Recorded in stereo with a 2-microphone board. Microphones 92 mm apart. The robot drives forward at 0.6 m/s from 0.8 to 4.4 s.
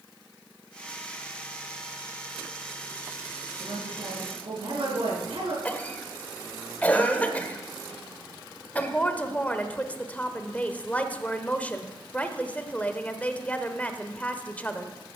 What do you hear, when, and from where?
3.6 s a woman speaking: 70° right (ahead or behind), 5 m; by 5.5 s 75° right (ahead or behind), 5 m
5.7 s a cough: 15° left (ahead or behind), 1.3 m
8.8 s a woman speaking: 15° left (ahead or behind), 0.9 m